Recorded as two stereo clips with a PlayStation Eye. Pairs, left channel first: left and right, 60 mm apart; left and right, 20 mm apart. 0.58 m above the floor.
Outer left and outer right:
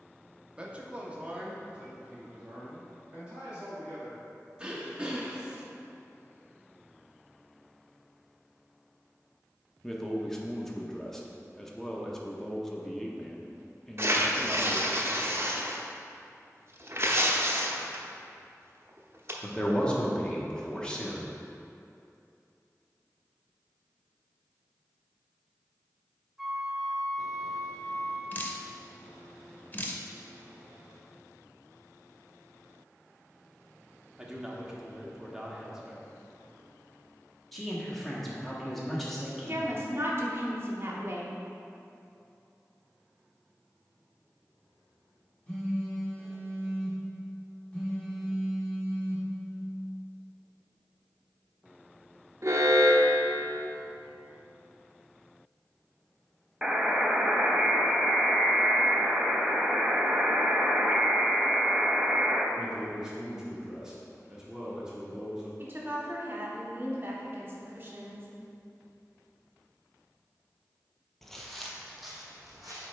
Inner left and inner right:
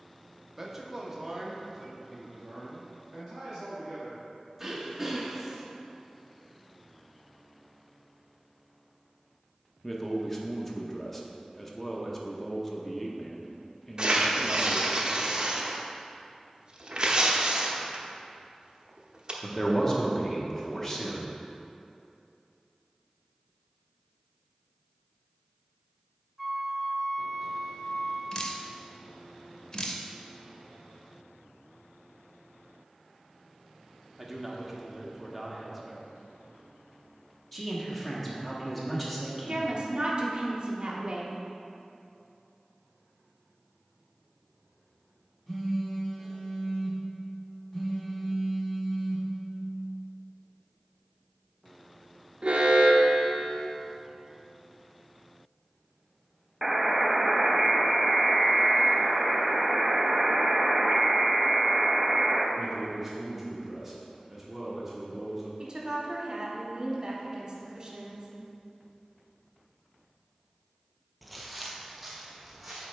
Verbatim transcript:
Fetch a clothesline, said King Bjorn, and tie us all together. With all these wounds we've dressed, as well as with those of the ape-man, and you But there was no pain before sin. I do not wish to live or die elsewhere. G and her friends will help you as much as they can. There must not do penance in that way. She took off her hat and leaned back against the cushions.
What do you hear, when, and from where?
0.6 s a man speaking: 20° right (ahead or behind), 0.7 m; by 4.2 s 15° right (ahead or behind), 2.5 m
4.6 s throat clearing: 20° right (ahead or behind), 0.7 m
9.8 s a man speaking: 5° left (ahead or behind), 0.7 m
14.0 s tearing paper: 45° right (ahead or behind), 0.7 m
19.4 s a man speaking: 15° left (ahead or behind), 0.9 m
26.4 s a flute: 5° right (ahead or behind), 0.5 m
28.3 s dripping: 35° left (ahead or behind), 0.6 m
34.2 s a man speaking: 10° right (ahead or behind), 0.9 m
37.5 s a man speaking: centre (ahead or behind), 1.2 m
39.5 s a woman speaking: 45° right (ahead or behind), 1.0 m
45.5 s a phone buzzing: 15° left (ahead or behind), 1.5 m
52.4 s an alarm: 60° right (ahead or behind), 0.5 m
56.6 s a buzzer: 10° right (ahead or behind), 0.6 m
62.6 s a man speaking: 10° right (ahead or behind), 1.2 m
65.6 s a woman speaking: 35° right (ahead or behind), 1.2 m
71.2 s footsteps: 5° left (ahead or behind), 0.8 m; by 72.8 s 5° right (ahead or behind), 1.8 m